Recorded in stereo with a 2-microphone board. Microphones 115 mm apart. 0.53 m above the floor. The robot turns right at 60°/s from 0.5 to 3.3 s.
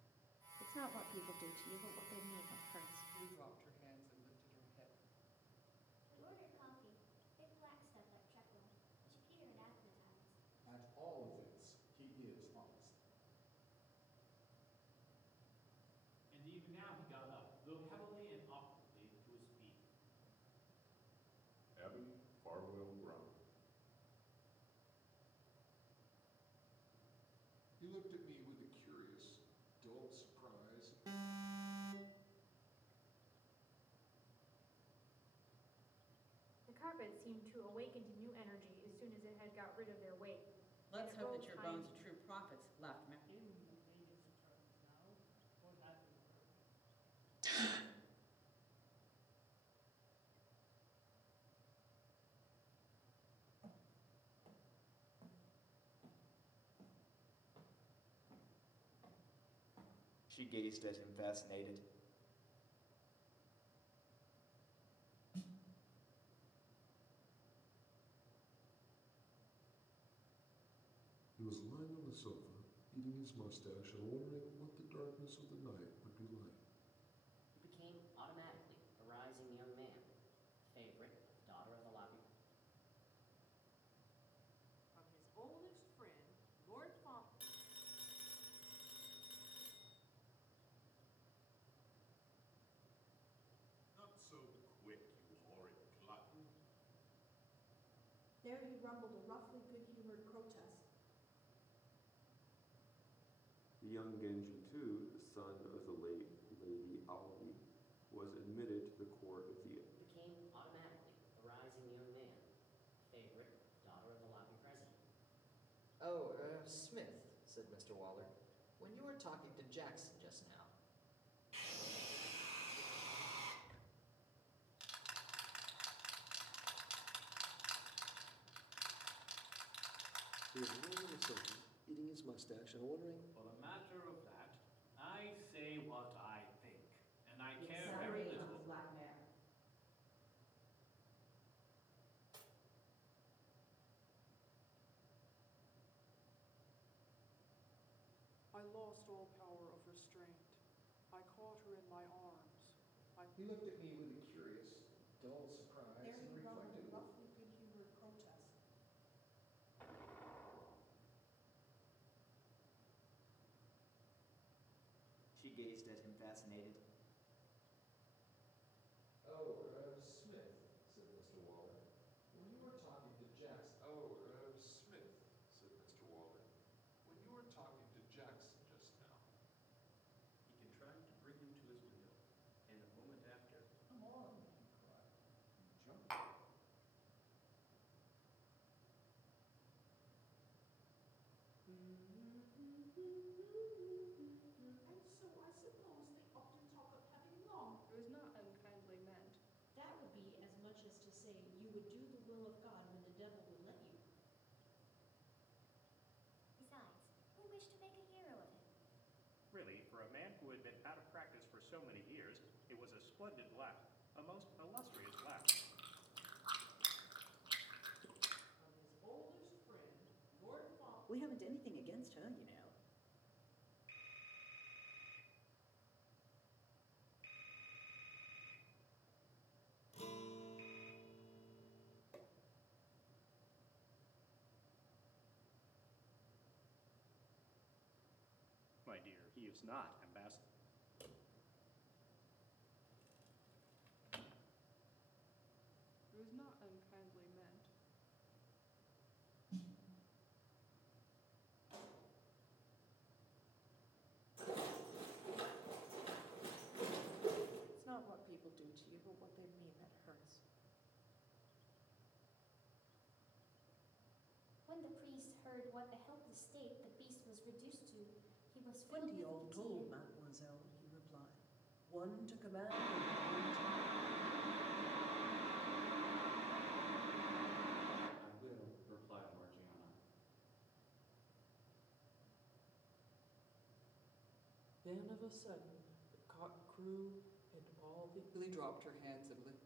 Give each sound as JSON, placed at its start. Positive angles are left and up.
{"t": 0.6, "sound": "a woman speaking", "side_deg": 25, "distance_m": 0.8}
{"t": 3.1, "sound": "a woman speaking", "side_deg": 0, "distance_m": 3.0}
{"t": 6.1, "sound": "a woman speaking", "side_deg": -70, "distance_m": 4.0}
{"t": 10.7, "sound": "a man speaking", "side_deg": -55, "distance_m": 8.0}
{"t": 16.3, "sound": "a man speaking", "side_deg": -15, "distance_m": 4.0}
{"t": 21.8, "sound": "a man speaking", "side_deg": -40, "distance_m": 1.7}
{"t": 27.8, "sound": "a man speaking", "side_deg": -50, "distance_m": 3.0}
{"t": 31.1, "sound": "an alarm", "side_deg": -35, "distance_m": 1.2}
{"t": 36.7, "sound": "a woman speaking", "side_deg": -20, "distance_m": 2.0}
{"t": 40.9, "sound": "a woman speaking", "side_deg": 5, "distance_m": 2.5}
{"t": 43.3, "sound": "a woman speaking", "side_deg": -70, "distance_m": 3.0}
{"t": 47.4, "sound": "a gasp", "side_deg": -35, "distance_m": 1.0}
{"t": 53.6, "sound": "footsteps", "side_deg": -70, "distance_m": 1.4}
{"t": 60.3, "sound": "a man speaking", "side_deg": 40, "distance_m": 0.9}
{"t": 65.3, "sound": "a snare drum", "side_deg": 20, "distance_m": 1.0}
{"t": 71.4, "sound": "a man speaking", "side_deg": 25, "distance_m": 2.0}
{"t": 77.5, "sound": "a man speaking", "side_deg": -40, "distance_m": 3.0}
{"t": 85.0, "sound": "a woman speaking", "side_deg": 20, "distance_m": 1.2}
{"t": 87.4, "sound": "a phone ringing", "side_deg": -10, "distance_m": 1.6}
{"t": 93.9, "sound": "a man speaking", "side_deg": -20, "distance_m": 3.0}
{"t": 98.4, "sound": "a woman speaking", "side_deg": -50, "distance_m": 4.0}
{"t": 103.8, "sound": "a man speaking", "side_deg": 30, "distance_m": 1.4}
{"t": 109.9, "sound": "a man speaking", "side_deg": -60, "distance_m": 2.5}
{"t": 116.0, "sound": "a man speaking", "side_deg": -45, "distance_m": 2.0}
{"t": 121.5, "sound": "a scream", "side_deg": -80, "distance_m": 5.0}
{"t": 123.6, "sound": "ticking", "side_deg": -10, "distance_m": 2.0}
{"t": 130.5, "sound": "a man speaking", "side_deg": 0, "distance_m": 1.0}
{"t": 133.3, "sound": "a man speaking", "side_deg": -15, "distance_m": 3.0}
{"t": 137.6, "sound": "a woman speaking", "side_deg": -70, "distance_m": 4.5}
{"t": 142.3, "sound": "cutlery clinking", "side_deg": -40, "distance_m": 1.4}
{"t": 148.5, "sound": "a woman speaking", "side_deg": 15, "distance_m": 0.8}
{"t": 153.4, "sound": "a man speaking", "side_deg": -65, "distance_m": 2.0}
{"t": 156.0, "sound": "a woman speaking", "side_deg": -75, "distance_m": 3.5}
{"t": 159.8, "sound": "an explosion", "side_deg": 15, "distance_m": 0.9}
{"t": 165.4, "sound": "a man speaking", "side_deg": 30, "distance_m": 1.2}
{"t": 169.2, "sound": "a man speaking", "side_deg": -80, "distance_m": 7.5}
{"t": 173.8, "sound": "a man speaking", "side_deg": -15, "distance_m": 3.5}
{"t": 180.5, "sound": "a man speaking", "side_deg": -5, "distance_m": 6.0}
{"t": 183.9, "sound": "a man speaking", "side_deg": -70, "distance_m": 3.5}
{"t": 186.1, "sound": "tapping", "side_deg": 0, "distance_m": 2.5}
{"t": 191.7, "sound": "singing", "side_deg": -80, "distance_m": 4.5}
{"t": 194.8, "sound": "a woman speaking", "side_deg": -50, "distance_m": 7.5}
{"t": 197.9, "sound": "a woman speaking", "side_deg": 0, "distance_m": 1.9}
{"t": 199.8, "sound": "a woman speaking", "side_deg": -75, "distance_m": 4.5}
{"t": 206.6, "sound": "a woman speaking", "side_deg": 20, "distance_m": 1.9}
{"t": 209.5, "sound": "a man speaking", "side_deg": -30, "distance_m": 1.3}
{"t": 214.8, "sound": "chewing", "side_deg": -45, "distance_m": 1.3}
{"t": 218.6, "sound": "a woman speaking", "side_deg": -80, "distance_m": 8.0}
{"t": 221.1, "sound": "a man speaking", "side_deg": 25, "distance_m": 0.8}
{"t": 223.9, "sound": "a phone ringing", "side_deg": -40, "distance_m": 1.7}
{"t": 229.9, "sound": "a guitar", "side_deg": 80, "distance_m": 0.5}
{"t": 232.1, "sound": "a pop", "side_deg": -10, "distance_m": 2.0}
{"t": 238.9, "sound": "a man speaking", "side_deg": -10, "distance_m": 0.7}
{"t": 241.0, "sound": "a drawer", "side_deg": -20, "distance_m": 1.1}
{"t": 246.1, "sound": "a woman speaking", "side_deg": -5, "distance_m": 0.8}
{"t": 249.5, "sound": "a snare drum", "side_deg": -35, "distance_m": 3.5}
{"t": 251.7, "sound": "a pop", "side_deg": -60, "distance_m": 3.5}
{"t": 254.4, "sound": "a rattle", "side_deg": -55, "distance_m": 6.0}
{"t": 257.7, "sound": "a woman speaking", "side_deg": -40, "distance_m": 1.3}
{"t": 264.7, "sound": "a woman speaking", "side_deg": -40, "distance_m": 3.0}
{"t": 268.9, "sound": "a woman speaking", "side_deg": -5, "distance_m": 2.0}
{"t": 272.7, "sound": "boiling", "side_deg": -80, "distance_m": 2.5}
{"t": 278.2, "sound": "a man speaking", "side_deg": -70, "distance_m": 6.0}
{"t": 284.8, "sound": "a woman speaking", "side_deg": -55, "distance_m": 1.7}
{"t": 288.3, "sound": "a woman speaking", "side_deg": -45, "distance_m": 1.4}